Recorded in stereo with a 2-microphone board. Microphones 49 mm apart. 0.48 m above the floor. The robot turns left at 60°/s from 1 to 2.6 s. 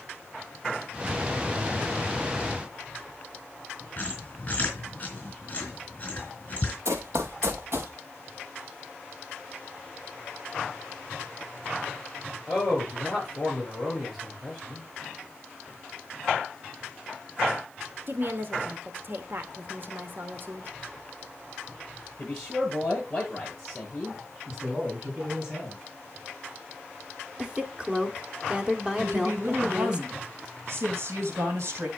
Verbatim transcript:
Oh, do not form an erroneous impression. Give me a little comfort to take back with me to my solitude. To be sure, boy, quite right, said he. Mister Lord took it in his hand. A thick cloak, gathered by a belt with the waist. Since he has gone astray.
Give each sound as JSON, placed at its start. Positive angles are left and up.
{"t": 4.0, "sound": "a squeak", "side_deg": 30, "distance_m": 4.0}
{"t": 6.8, "sound": "running footsteps", "side_deg": -75, "distance_m": 1.6}
{"t": 12.5, "sound": "a man speaking", "side_deg": 5, "distance_m": 7.5}
{"t": 18.1, "sound": "a woman speaking", "side_deg": -50, "distance_m": 1.3}
{"t": 22.2, "sound": "a man speaking", "side_deg": 10, "distance_m": 8.0}
{"t": 24.5, "sound": "a man speaking", "side_deg": -15, "distance_m": 5.5}
{"t": 27.4, "sound": "a woman speaking", "side_deg": -20, "distance_m": 1.4}
{"t": 29.0, "sound": "a woman speaking", "side_deg": -70, "distance_m": 3.0}